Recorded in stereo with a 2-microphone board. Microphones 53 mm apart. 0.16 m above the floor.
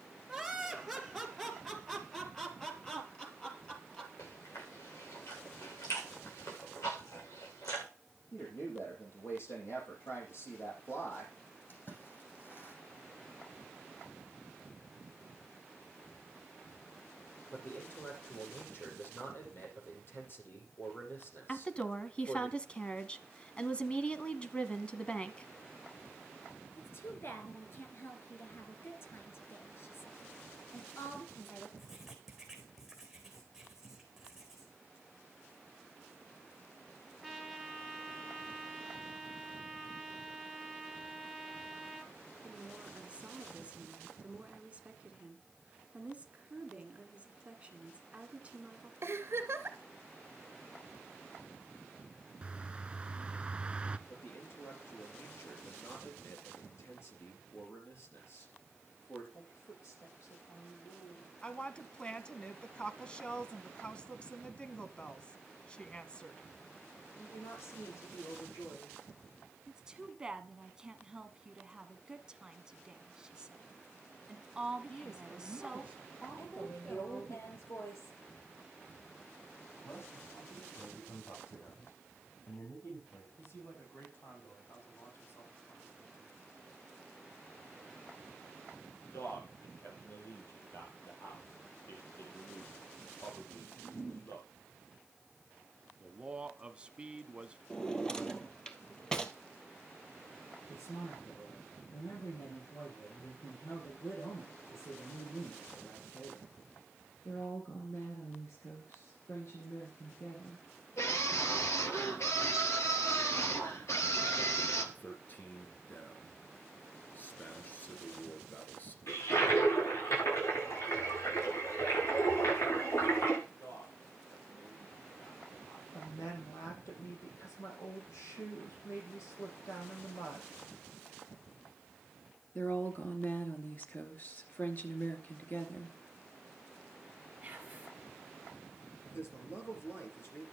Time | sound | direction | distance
0.3 | laughter | centre (ahead or behind) | 4 m
4.2 | chewing | 75° left (ahead or behind) | 8.5 m
8.3 | a man speaking | 60° left (ahead or behind) | 6 m
11.7 | a splash | 45° left (ahead or behind) | 6 m
17.5 | a man speaking | 45° left (ahead or behind) | 6 m
21.5 | a woman speaking | 25° left (ahead or behind) | 1.1 m
26.8 | a woman speaking | 55° left (ahead or behind) | 3 m
31.8 | writing | 5° right (ahead or behind) | 3.5 m
37.2 | a trumpet | 5° left (ahead or behind) | 5 m
42.4 | a woman speaking | 25° right (ahead or behind) | 1.9 m
49.0 | a giggle | 55° right (ahead or behind) | 2 m
52.4 | a bird | 25° right (ahead or behind) | 0.5 m
54.1 | a man speaking | 60° left (ahead or behind) | 4.5 m
59.3 | a woman speaking | 75° left (ahead or behind) | 7.5 m
61.4 | a woman speaking | 20° left (ahead or behind) | 1.1 m
67.2 | a woman speaking | 70° left (ahead or behind) | 8.5 m
69.7 | a woman speaking | 15° right (ahead or behind) | 1.5 m
74.9 | a woman speaking | 25° left (ahead or behind) | 5 m
76.4 | a woman speaking | 70° left (ahead or behind) | 5 m
79.8 | a man speaking | 60° left (ahead or behind) | 7.5 m
83.4 | a man speaking | 55° left (ahead or behind) | 6 m
89.0 | a man speaking | 65° left (ahead or behind) | 5 m
93.5 | a whoosh | 10° right (ahead or behind) | 3.5 m
96.0 | a man speaking | 20° right (ahead or behind) | 1.1 m
97.7 | a drawer | 15° left (ahead or behind) | 1.3 m
100.7 | a man speaking | 75° left (ahead or behind) | 5 m
107.2 | a woman speaking | 60° left (ahead or behind) | 3 m
111.0 | a scream | 65° left (ahead or behind) | 3 m
115.0 | a man speaking | 40° left (ahead or behind) | 3 m
119.1 | a toilet flushing | 75° left (ahead or behind) | 9 m
123.5 | a man speaking | 75° left (ahead or behind) | 5.5 m
125.9 | a woman speaking | 75° left (ahead or behind) | 5 m
132.6 | a woman speaking | 40° left (ahead or behind) | 2.5 m
137.4 | whispering | 20° right (ahead or behind) | 2.5 m
139.0 | a man speaking | 55° left (ahead or behind) | 4 m